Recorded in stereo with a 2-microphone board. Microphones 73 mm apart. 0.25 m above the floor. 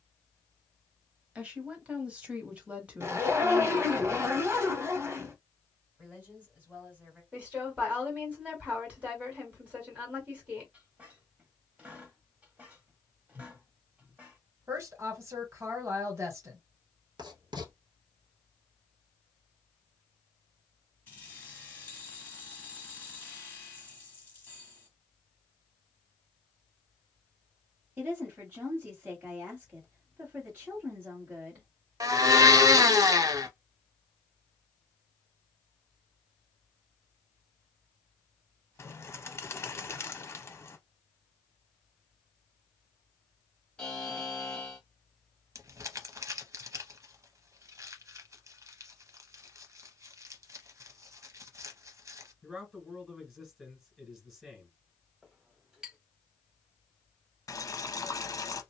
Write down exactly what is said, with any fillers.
As she went down the street which led to it, religions as well as their... They strove by all the means in their power to divert him from such an unlucky scheme. First Officer Carlisle Destin. It isn't for Jonesy's sake I ask it, but for the children's own good. Throughout the world of existence, it is the same.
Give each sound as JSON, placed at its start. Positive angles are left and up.
{"t": 1.4, "sound": "a woman speaking", "side_deg": -20, "distance_m": 1.0}
{"t": 3.0, "sound": "a zipper", "side_deg": -35, "distance_m": 0.9}
{"t": 6.0, "sound": "a woman speaking", "side_deg": -20, "distance_m": 1.9}
{"t": 7.3, "sound": "a woman speaking", "side_deg": -20, "distance_m": 1.8}
{"t": 10.7, "sound": "a squeak", "side_deg": -20, "distance_m": 0.9}
{"t": 14.7, "sound": "a woman speaking", "side_deg": -40, "distance_m": 1.2}
{"t": 17.2, "sound": "writing", "side_deg": -85, "distance_m": 1.0}
{"t": 21.1, "sound": "keys jangling", "side_deg": 25, "distance_m": 1.4}
{"t": 28.0, "sound": "a woman speaking", "side_deg": -25, "distance_m": 1.4}
{"t": 32.0, "sound": "a blender", "side_deg": -55, "distance_m": 0.6}
{"t": 38.8, "sound": "a bird", "side_deg": 35, "distance_m": 0.6}
{"t": 43.8, "sound": "a buzzer", "side_deg": 10, "distance_m": 1.0}
{"t": 45.5, "sound": "crumpling", "side_deg": -45, "distance_m": 0.6}
{"t": 52.4, "sound": "a man speaking", "side_deg": -5, "distance_m": 1.9}
{"t": 55.2, "sound": "a clink", "side_deg": -10, "distance_m": 1.1}
{"t": 57.5, "sound": "boiling", "side_deg": 50, "distance_m": 0.6}